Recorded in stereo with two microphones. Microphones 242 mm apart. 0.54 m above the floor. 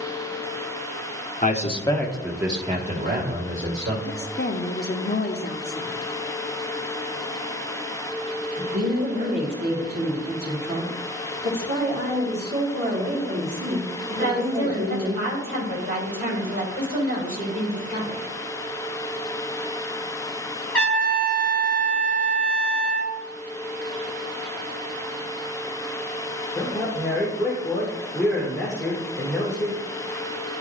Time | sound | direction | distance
1.4 | a man speaking | 35° left (ahead or behind) | 1.0 m
4.0 | a woman speaking | 40° left (ahead or behind) | 0.8 m
8.6 | a woman speaking | 35° right (ahead or behind) | 2.5 m
14.2 | a woman speaking | 40° left (ahead or behind) | 3 m
20.7 | a trumpet | 5° left (ahead or behind) | 1.7 m
26.6 | a man speaking | 5° left (ahead or behind) | 2.0 m